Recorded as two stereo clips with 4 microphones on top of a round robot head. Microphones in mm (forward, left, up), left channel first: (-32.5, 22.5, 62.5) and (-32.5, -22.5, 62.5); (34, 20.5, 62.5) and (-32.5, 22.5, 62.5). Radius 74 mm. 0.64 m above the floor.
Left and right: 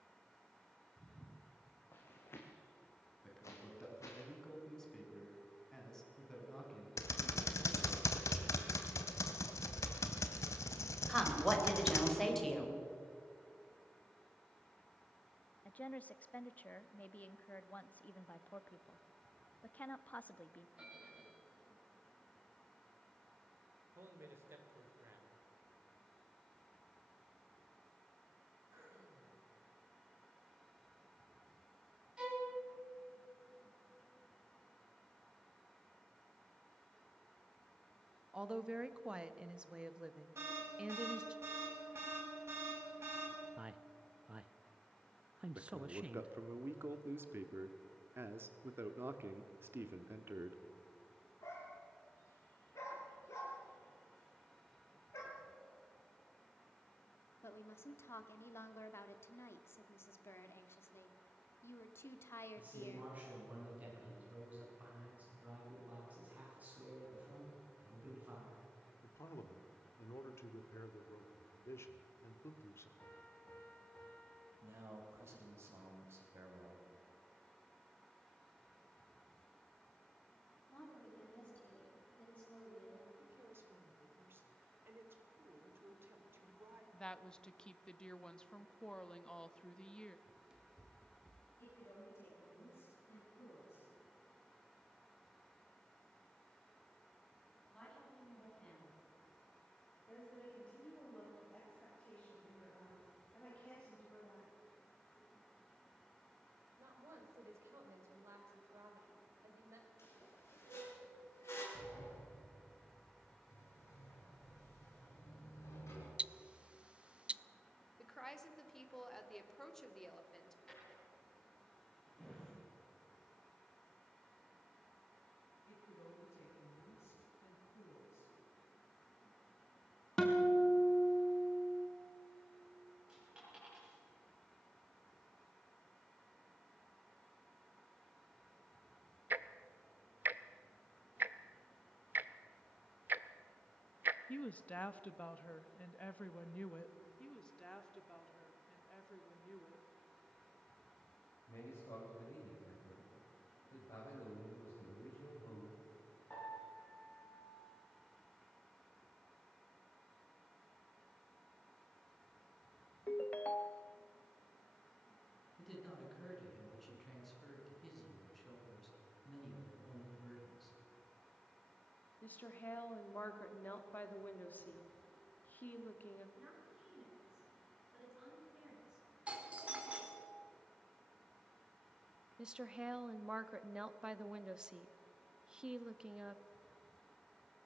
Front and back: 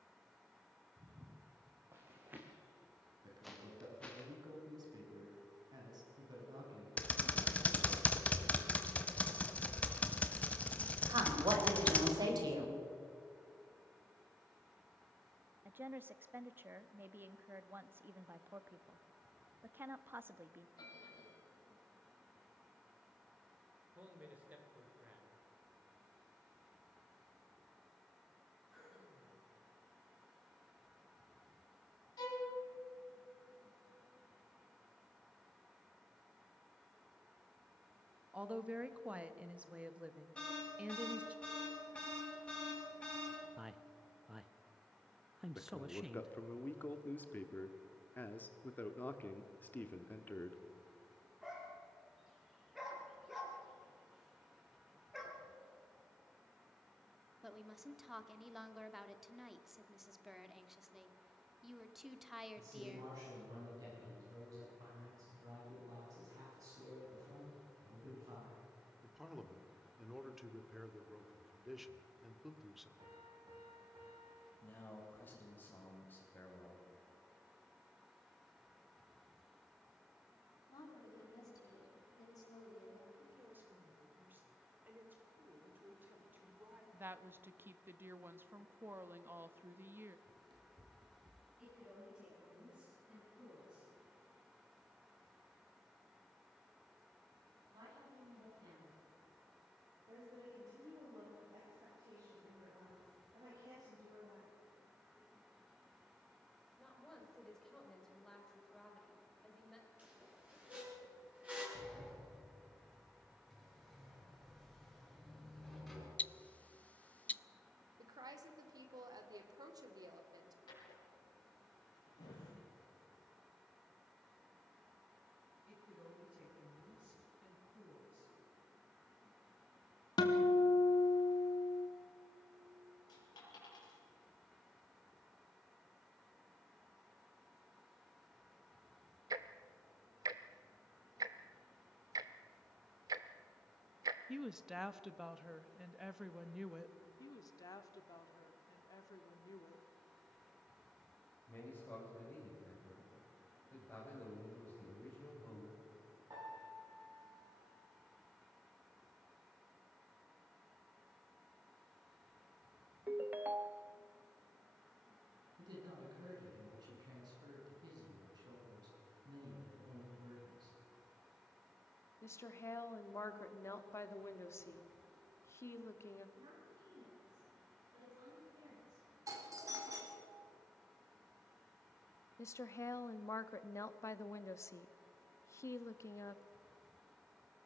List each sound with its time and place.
1.0 s footsteps: 140° left, 4.5 m; by 4.2 s 65° left, 3 m
3.2 s a man speaking: 165° left, 5 m
7.0 s typing on a keyboard: 70° left, 1.1 m
11.1 s a woman speaking: 170° left, 4 m
15.7 s a woman speaking: 130° left, 0.9 m
20.8 s a bell: 20° right, 4.5 m
23.9 s a man speaking: 115° right, 3 m
28.7 s throat clearing: 95° right, 9.5 m
32.2 s a violin: 20° right, 4.5 m
38.3 s a woman speaking: 130° right, 1.1 m
40.4 s an alarm: 75° right, 6.5 m
43.6 s a man speaking: 105° right, 0.6 m
45.5 s a man speaking: 60° right, 1.3 m
51.4 s a dog barking: 95° left, 4.5 m
57.4 s a woman speaking: 95° left, 1.4 m
62.6 s a man speaking: 145° right, 7.5 m
69.0 s a man speaking: 95° left, 1.7 m
73.0 s a piano: 150° left, 7 m
74.6 s a man speaking: 65° right, 4 m
80.7 s a woman speaking: 20° left, 6 m
83.2 s a woman speaking: 120° right, 3 m
86.9 s a woman speaking: 150° left, 1.0 m
90.3 s running footsteps: 170° right, 2.5 m; by 91.5 s 145° right, 2 m
91.6 s a woman speaking: 105° left, 7.5 m
97.7 s a woman speaking: 160° left, 7 m
100.1 s a woman speaking: 150° left, 5 m
106.8 s a woman speaking: 85° right, 4 m
110.0 s a squeak: 110° left, 7.5 m
111.8 s a sliding door: 90° left, 6 m
116.2 s ticking: 50° right, 0.6 m
118.0 s a woman speaking: 170° left, 2 m
120.7 s a drawer: 5° left, 5.5 m
125.7 s a woman speaking: 105° left, 5.5 m
130.2 s a guitar: 10° left, 1.7 m
133.1 s a dropped coin: 20° right, 5.5 m
139.3 s ticking: 140° right, 0.6 m
144.3 s a woman speaking: 105° left, 0.9 m
147.2 s a woman speaking: 15° left, 1.6 m
151.5 s a man speaking: 65° left, 4.5 m
156.3 s a piano: 140° left, 10 m
163.1 s a ringtone: 125° left, 0.6 m
165.6 s a man speaking: 175° left, 7 m
172.2 s a woman speaking: 40° left, 1.5 m
176.4 s a woman speaking: 165° right, 9 m
179.3 s a doorbell: 150° right, 3 m
182.4 s a woman speaking: 25° right, 0.9 m